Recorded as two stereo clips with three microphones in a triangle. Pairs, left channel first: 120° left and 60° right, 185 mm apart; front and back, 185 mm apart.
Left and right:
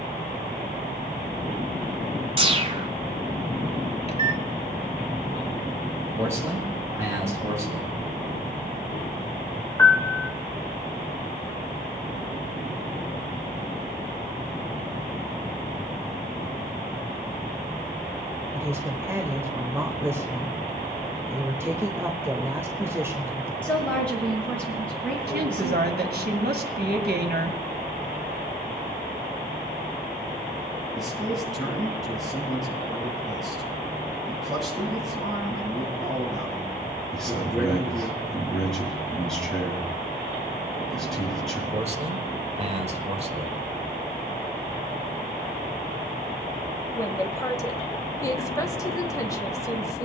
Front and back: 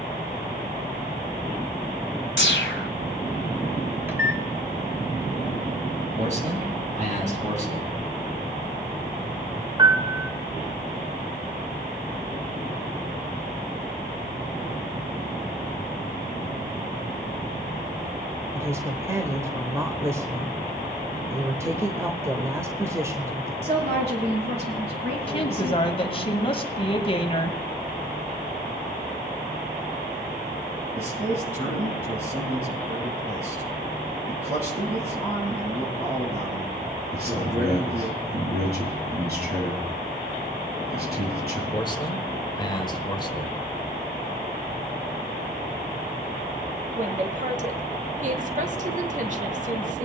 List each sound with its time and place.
2.4 s a whoosh: straight ahead, 1.1 m
4.1 s a microwave: 115° left, 0.9 m
6.2 s a man speaking: 135° right, 5 m
9.8 s a piano: 175° left, 0.8 m
18.5 s a woman speaking: 120° right, 1.0 m
23.6 s a woman speaking: 155° right, 4.5 m
25.3 s a woman speaking: 55° right, 1.7 m
30.9 s a man speaking: 150° right, 6 m
37.1 s a man speaking: 155° right, 5 m
41.7 s a man speaking: 50° right, 1.4 m
47.0 s a woman speaking: 175° right, 1.1 m